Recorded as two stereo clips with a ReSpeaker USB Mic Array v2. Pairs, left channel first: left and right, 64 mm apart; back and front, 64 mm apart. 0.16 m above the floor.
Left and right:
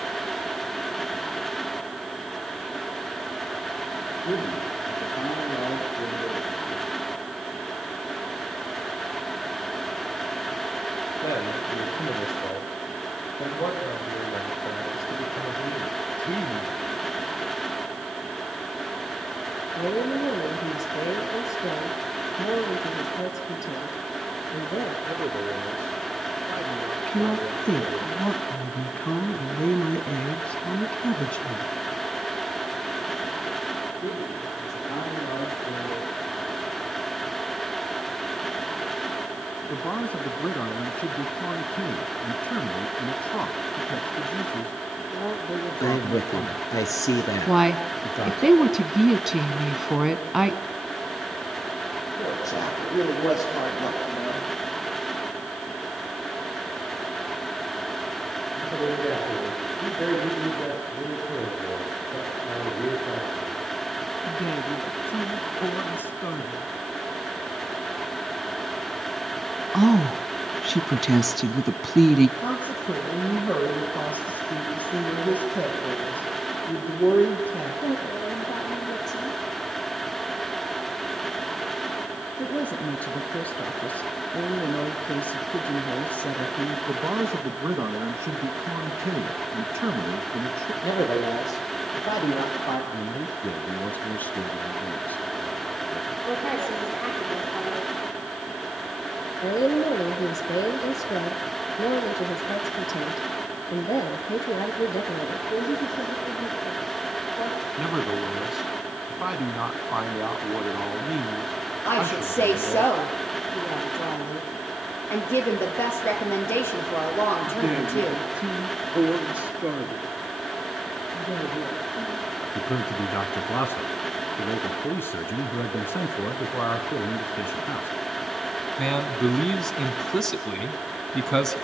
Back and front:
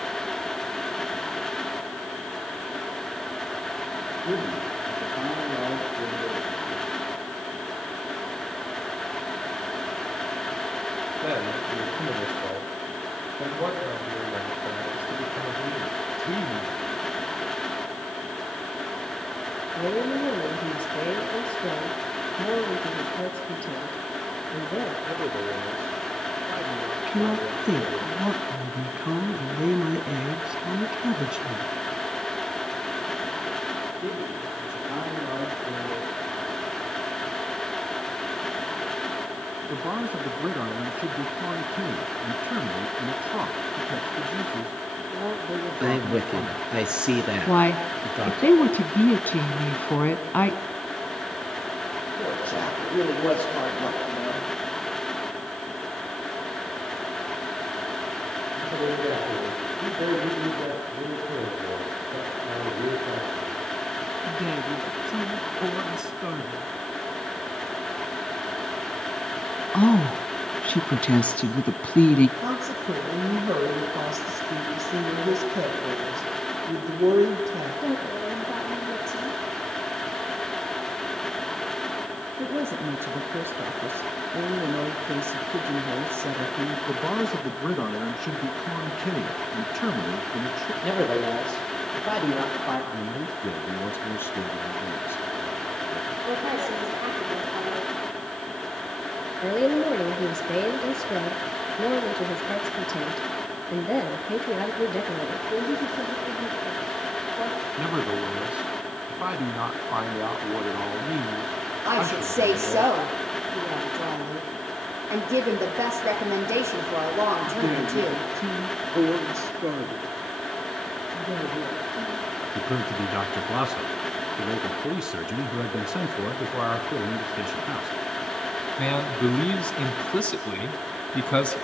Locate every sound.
4.2 s a man speaking: 75° left, 6 m
11.2 s a man speaking: 65° left, 5 m
16.2 s a man speaking: 155° left, 3.5 m
19.8 s a woman speaking: 110° left, 3 m
25.0 s a man speaking: 45° right, 2 m
27.1 s a woman speaking: 55° left, 1.5 m
34.0 s a man speaking: 80° left, 9.5 m
39.7 s a man speaking: 40° left, 1.2 m
45.8 s a man speaking: 75° left, 2.5 m
47.5 s a woman speaking: 170° right, 1.1 m
52.2 s a woman speaking: 110° left, 7.5 m
58.6 s a man speaking: 5° left, 10 m
64.3 s a man speaking: 70° left, 1.1 m
69.7 s a woman speaking: straight behind, 1.0 m
72.4 s a woman speaking: 25° left, 8 m
77.8 s a woman speaking: 100° left, 8.5 m
82.4 s a woman speaking: 30° left, 2 m
86.9 s a man speaking: 100° right, 1.6 m
90.8 s a man speaking: 105° left, 3.5 m
92.9 s a man speaking: 145° left, 1.7 m
96.2 s a woman speaking: 10° left, 8.5 m
99.4 s a woman speaking: 100° left, 2.5 m
105.5 s a woman speaking: 105° left, 6.5 m
107.8 s a man speaking: 20° right, 1.6 m
111.8 s a woman speaking: 40° left, 4.5 m
117.5 s a man speaking: 25° right, 2 m
121.1 s a man speaking: 35° left, 6.5 m
122.5 s a man speaking: 75° left, 1.8 m
128.8 s a man speaking: 160° left, 1.6 m